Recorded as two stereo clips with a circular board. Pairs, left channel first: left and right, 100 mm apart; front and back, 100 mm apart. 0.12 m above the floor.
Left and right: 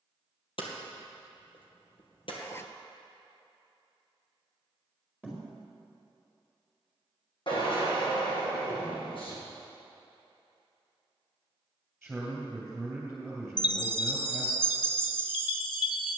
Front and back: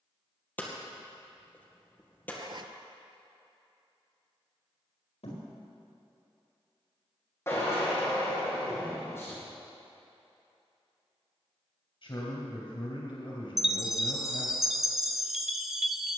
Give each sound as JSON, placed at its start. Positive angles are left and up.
{"t": 0.6, "sound": "hammering", "azimuth_deg": 70, "distance_m": 2.5}
{"t": 2.4, "sound": "a zipper", "azimuth_deg": 150, "distance_m": 0.5}
{"t": 5.2, "sound": "a thud", "azimuth_deg": 10, "distance_m": 5.0}
{"t": 7.5, "sound": "a drill", "azimuth_deg": 65, "distance_m": 4.0}
{"t": 12.0, "sound": "a man speaking", "azimuth_deg": -5, "distance_m": 2.5}
{"t": 13.6, "sound": "a chime", "azimuth_deg": 95, "distance_m": 0.6}